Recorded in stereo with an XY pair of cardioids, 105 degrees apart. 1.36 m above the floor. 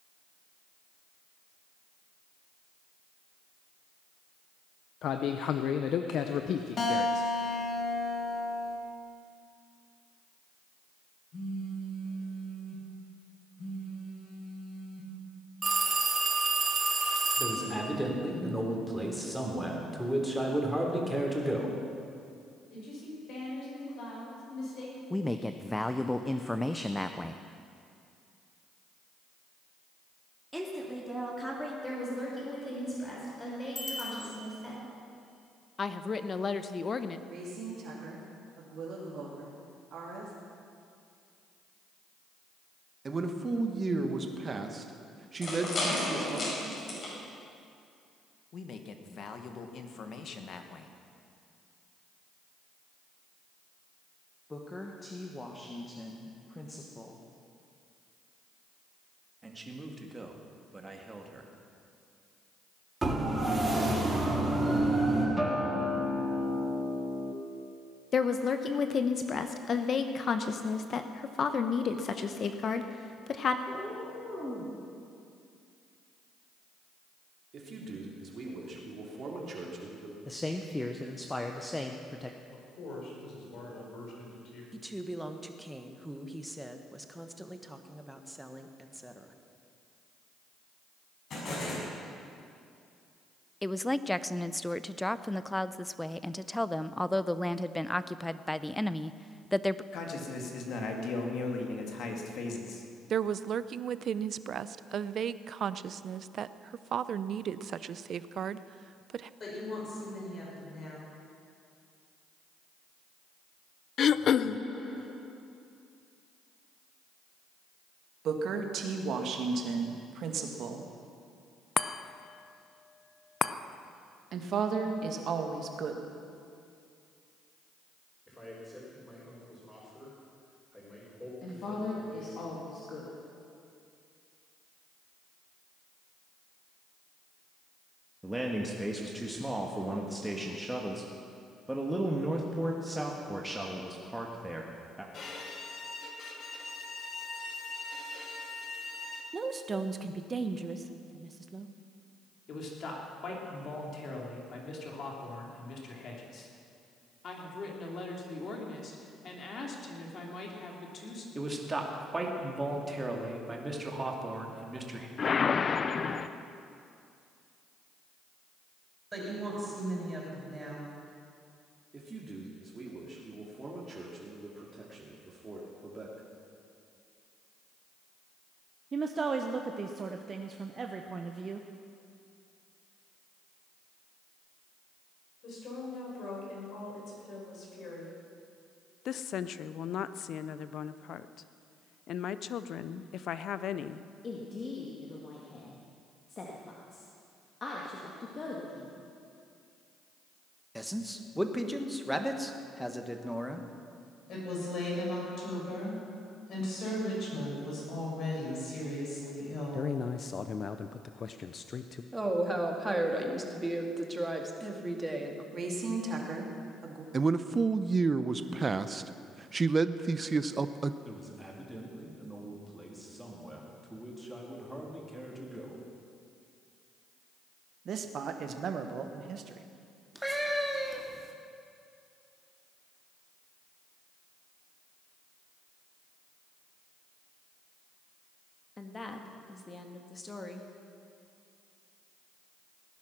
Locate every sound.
5.0 s a man speaking: 65° left, 0.7 m
6.8 s a guitar: 45° left, 2.5 m
11.3 s a phone buzzing: 45° left, 5.5 m
15.6 s a phone ringing: 35° right, 3 m
17.4 s a man speaking: straight ahead, 3.5 m
22.7 s a woman speaking: 70° left, 7 m
25.1 s a man speaking: 10° left, 0.6 m
30.5 s a woman speaking: straight ahead, 2.5 m
31.8 s a woman speaking: 20° left, 6.5 m
33.8 s a bicycle bell: 30° left, 6.5 m
35.8 s a woman speaking: 35° left, 0.9 m
37.3 s a woman speaking: 65° right, 3 m
43.0 s a man speaking: 30° right, 1.7 m
45.4 s a rattle: 45° left, 6.5 m
48.5 s a man speaking: 55° left, 1.5 m
54.5 s a woman speaking: 15° left, 1.6 m
59.4 s a man speaking: 25° right, 2 m
63.0 s a siren: 20° right, 4 m
65.4 s a guitar: 5° right, 1.2 m
68.1 s a woman speaking: 50° left, 0.8 m
73.7 s a cat meowing: 15° left, 4.5 m
77.5 s a man speaking: 50° right, 3.5 m
80.2 s a man speaking: 15° left, 0.9 m
82.5 s a man speaking: 65° left, 5 m
84.7 s a woman speaking: 5° right, 1.4 m
91.3 s an explosion: 60° left, 6.5 m
93.6 s a woman speaking: 5° left, 0.5 m
99.9 s a man speaking: 65° left, 2.5 m
103.1 s a woman speaking: 55° right, 0.5 m
109.4 s a woman speaking: 35° left, 6.5 m
114.0 s throat clearing: 55° left, 0.5 m
118.2 s a woman speaking: 65° right, 1.9 m
121.8 s a chime: 40° left, 0.6 m
124.3 s a woman speaking: 60° right, 1.9 m
128.3 s a man speaking: 10° left, 5 m
131.4 s a woman speaking: 60° left, 3 m
138.2 s a man speaking: 10° right, 1.5 m
145.1 s a violin: 55° left, 2.5 m
149.3 s a woman speaking: 30° right, 1.2 m
152.5 s a man speaking: 55° left, 3.5 m
157.2 s a woman speaking: 50° left, 3 m
161.3 s a man speaking: 20° right, 2.5 m
165.2 s a whoosh: 40° left, 0.5 m
169.1 s a woman speaking: 25° right, 4.5 m
171.9 s a man speaking: 25° right, 2.5 m
178.9 s a woman speaking: 35° right, 0.9 m
185.4 s a woman speaking: 60° left, 5.5 m
189.1 s a woman speaking: 65° left, 0.5 m
194.2 s a woman speaking: 40° left, 2.0 m
200.8 s a man speaking: straight ahead, 1.4 m
204.3 s a woman speaking: 65° left, 7.5 m
209.7 s a man speaking: 40° left, 0.6 m
212.1 s a woman speaking: 15° right, 2 m
215.5 s a woman speaking: 45° right, 2.5 m
217.1 s a man speaking: 30° right, 0.6 m
221.0 s a man speaking: 5° right, 3.5 m
227.8 s a man speaking: 55° right, 1.2 m
230.2 s a cat meowing: 5° right, 1.6 m
238.8 s a woman speaking: 25° left, 1.5 m